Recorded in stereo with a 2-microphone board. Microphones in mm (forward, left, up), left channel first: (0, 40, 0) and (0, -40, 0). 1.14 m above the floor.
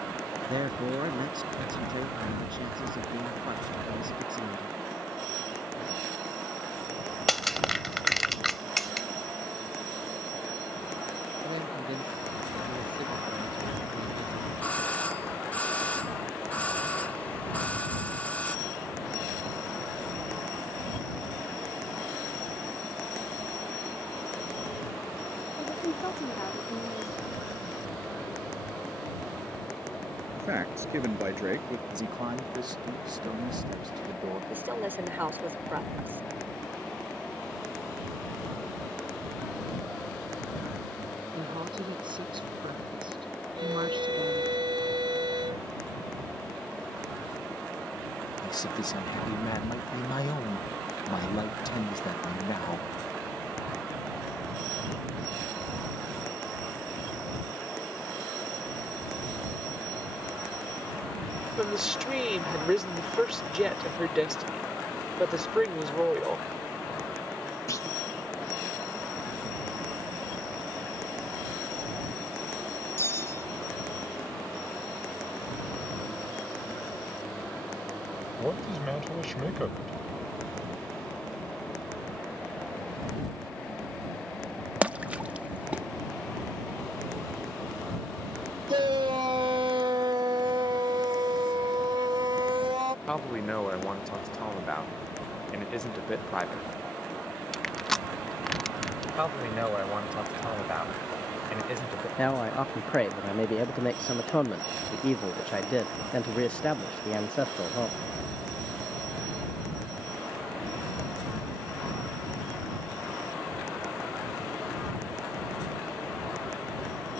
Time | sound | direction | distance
0.5 | a man speaking | 65° right (ahead or behind) | ?
7.3 | crushing | centre (ahead or behind) | ?
11.4 | a man speaking | 90° right | ?
14.6 | a doorbell | 20° left (ahead or behind) | ?
25.6 | a woman speaking | 45° left (ahead or behind) | ?
30.4 | a man speaking | 35° right (ahead or behind) | ?
31.9 | a man speaking | 60° right (ahead or behind) | ?
34.5 | a woman speaking | 25° right (ahead or behind) | ?
41.4 | a woman speaking | 75° right (ahead or behind) | ?
43.6 | a violin | 65° right (ahead or behind) | ?
48.4 | a man speaking | 55° left (ahead or behind) | ?
61.6 | a woman speaking | 5° right (ahead or behind) | ?
67.7 | a clunk | 40° left (ahead or behind) | ?
73.0 | a bell | 30° left (ahead or behind) | ?
78.4 | a man speaking | centre (ahead or behind) | ?
84.8 | a splash | 20° right (ahead or behind) | ?
88.7 | a shout | 70° right (ahead or behind) | ?
93.0 | a man speaking | 10° left (ahead or behind) | ?
97.5 | crushing | 5° left (ahead or behind) | ?
99.2 | a man speaking | 15° right (ahead or behind) | ?
102.2 | a man speaking | 15° left (ahead or behind) | ?